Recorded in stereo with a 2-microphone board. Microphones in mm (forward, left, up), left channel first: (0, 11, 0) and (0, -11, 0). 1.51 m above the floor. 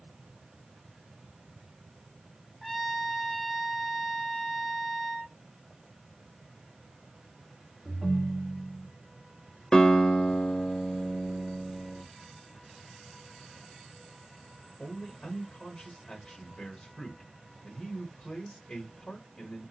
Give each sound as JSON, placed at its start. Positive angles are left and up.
{"t": 2.6, "sound": "a trumpet", "side_deg": 0, "distance_m": 0.7}
{"t": 7.8, "sound": "a ringtone", "side_deg": -5, "distance_m": 1.0}
{"t": 9.7, "sound": "a guitar", "side_deg": 30, "distance_m": 1.1}
{"t": 14.8, "sound": "a man speaking", "side_deg": 35, "distance_m": 1.1}